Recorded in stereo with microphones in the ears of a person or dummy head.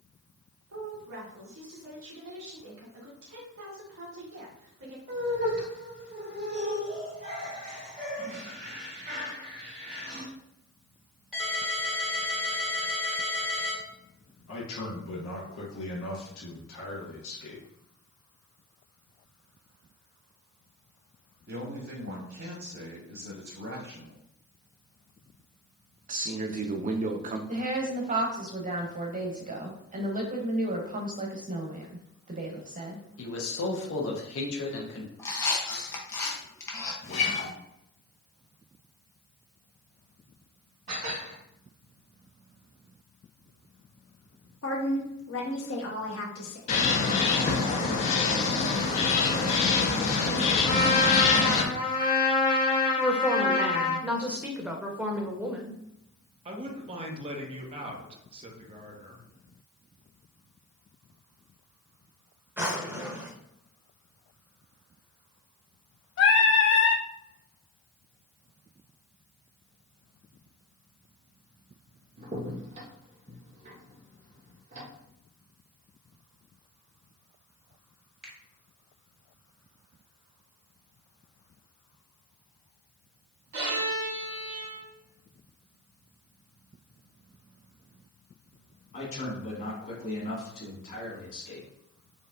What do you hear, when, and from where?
0.7 s a woman speaking: 85° right, 1.4 m
5.1 s laughter: 45° right (ahead or behind), 2 m
11.3 s a ringtone: 10° right (ahead or behind), 2.0 m
14.5 s a man speaking: 70° left (ahead or behind), 1.5 m
21.5 s a man speaking: 55° right (ahead or behind), 1.1 m
26.1 s a man speaking: 35° right (ahead or behind), 0.6 m
27.5 s a woman speaking: 30° right (ahead or behind), 0.8 m
33.2 s a man speaking: 70° left (ahead or behind), 1.1 m
35.2 s a squeak: 10° left (ahead or behind), 1.1 m
37.0 s a guitar: 35° left (ahead or behind), 1.3 m
40.9 s dishes clattering: 50° right (ahead or behind), 2.5 m
44.6 s a woman speaking: 75° left (ahead or behind), 1.3 m
46.7 s a bird: 30° left (ahead or behind), 0.8 m
50.6 s a trumpet: 50° left (ahead or behind), 1.3 m
53.0 s a woman speaking: centre (ahead or behind), 0.7 m
56.5 s a man speaking: 40° right (ahead or behind), 0.9 m
62.6 s a drawer: centre (ahead or behind), 0.8 m
66.2 s singing: 70° left (ahead or behind), 0.6 m
72.2 s a crack: 45° right (ahead or behind), 1.3 m
78.2 s a finger snap: 10° right (ahead or behind), 1.5 m
83.5 s a violin: 60° right (ahead or behind), 1.7 m
88.9 s a man speaking: 55° left (ahead or behind), 2.5 m